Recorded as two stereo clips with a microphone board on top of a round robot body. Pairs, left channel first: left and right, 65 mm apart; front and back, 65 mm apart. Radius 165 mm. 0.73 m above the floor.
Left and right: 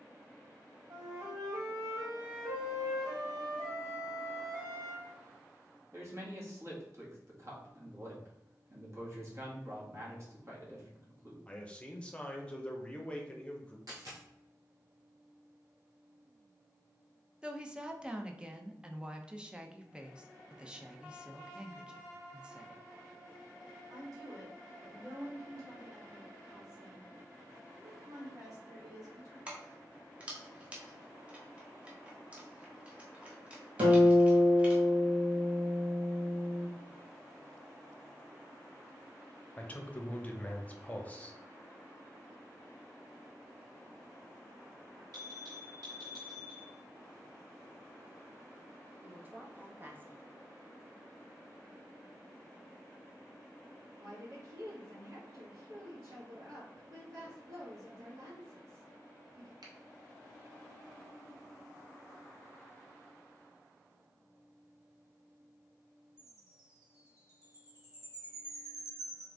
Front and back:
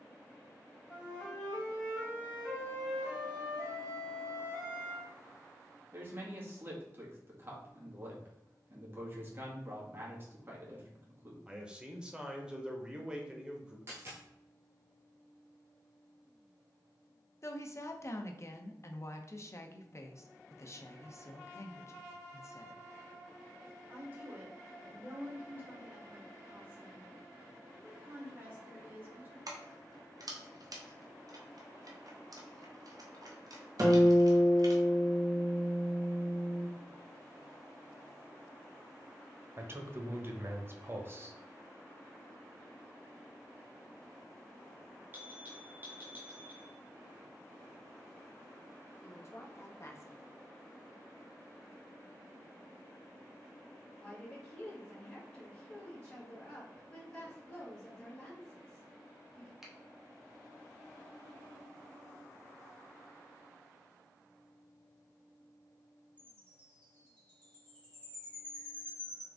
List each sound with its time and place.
0.9 s a flute: 70° right, 0.7 m
5.9 s a man speaking: 130° right, 2 m
11.5 s a man speaking: 130° left, 1.1 m
13.9 s a dropped coin: 130° right, 1.4 m
17.4 s a woman speaking: 20° right, 0.9 m
23.9 s a woman speaking: 120° right, 2.5 m
29.5 s keys jangling: 160° right, 1.1 m
33.8 s a guitar: 125° right, 0.8 m
39.6 s a man speaking: 145° left, 1.0 m
45.1 s a bell: 125° right, 0.5 m
49.0 s a woman speaking: 35° right, 1.3 m
54.0 s a woman speaking: 75° right, 2 m
59.6 s a finger snap: 95° right, 1.2 m
66.2 s a chime: 70° right, 2.5 m